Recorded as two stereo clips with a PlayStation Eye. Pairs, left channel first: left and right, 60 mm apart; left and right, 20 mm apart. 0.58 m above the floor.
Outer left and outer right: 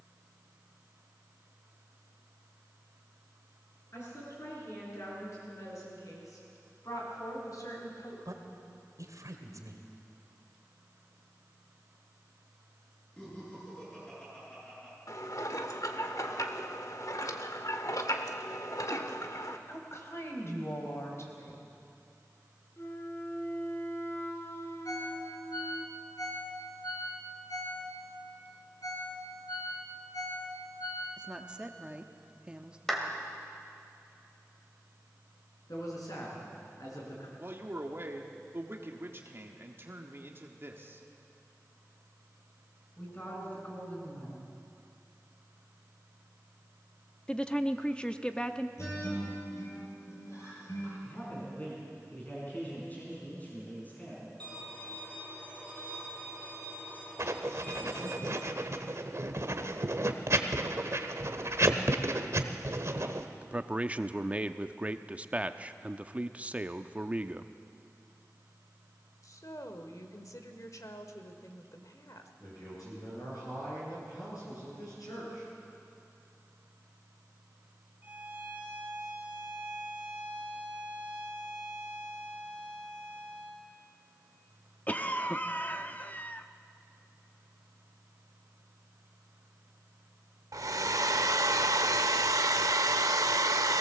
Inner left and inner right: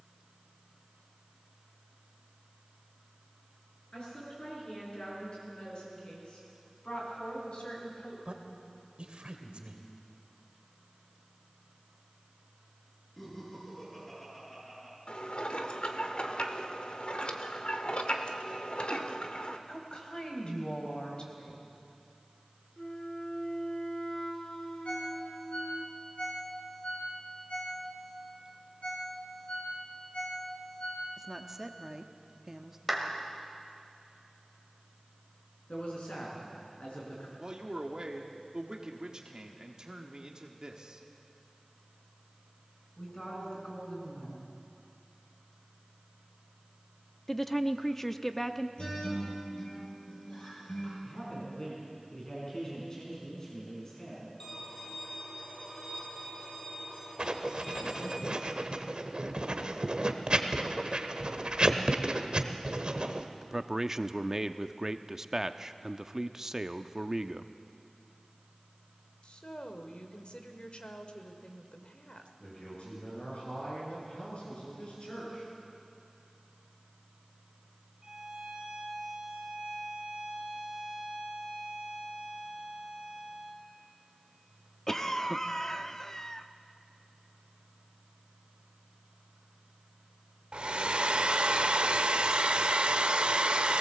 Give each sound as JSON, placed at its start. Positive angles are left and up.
{"t": 3.9, "sound": "a woman speaking", "side_deg": 55, "distance_m": 9.5}
{"t": 8.2, "sound": "a man speaking", "side_deg": -70, "distance_m": 2.0}
{"t": 13.2, "sound": "laughter", "side_deg": 20, "distance_m": 8.5}
{"t": 15.1, "sound": "dishes clattering", "side_deg": 65, "distance_m": 1.1}
{"t": 19.7, "sound": "a woman speaking", "side_deg": 50, "distance_m": 3.5}
{"t": 22.8, "sound": "a flute", "side_deg": 40, "distance_m": 1.8}
{"t": 24.9, "sound": "a ringtone", "side_deg": 80, "distance_m": 4.0}
{"t": 31.2, "sound": "a woman speaking", "side_deg": -15, "distance_m": 1.0}
{"t": 32.9, "sound": "a clap", "side_deg": 5, "distance_m": 2.0}
{"t": 35.7, "sound": "a man speaking", "side_deg": 75, "distance_m": 6.5}
{"t": 37.4, "sound": "a man speaking", "side_deg": -40, "distance_m": 1.5}
{"t": 43.0, "sound": "a woman speaking", "side_deg": 35, "distance_m": 7.5}
{"t": 47.3, "sound": "a woman speaking", "side_deg": 15, "distance_m": 0.7}
{"t": 48.8, "sound": "a guitar", "side_deg": 50, "distance_m": 8.0}
{"t": 51.0, "sound": "a man speaking", "side_deg": 30, "distance_m": 5.0}
{"t": 54.4, "sound": "a violin", "side_deg": 15, "distance_m": 5.5}
{"t": 57.2, "sound": "writing", "side_deg": -55, "distance_m": 1.1}
{"t": 63.4, "sound": "a man speaking", "side_deg": -25, "distance_m": 0.6}
{"t": 69.2, "sound": "a woman speaking", "side_deg": 70, "distance_m": 1.6}
{"t": 72.4, "sound": "a man speaking", "side_deg": 80, "distance_m": 10.0}
{"t": 78.0, "sound": "a violin", "side_deg": -35, "distance_m": 3.5}
{"t": 84.9, "sound": "a cough", "side_deg": 25, "distance_m": 0.7}
{"t": 90.5, "sound": "a hair dryer", "side_deg": -70, "distance_m": 0.5}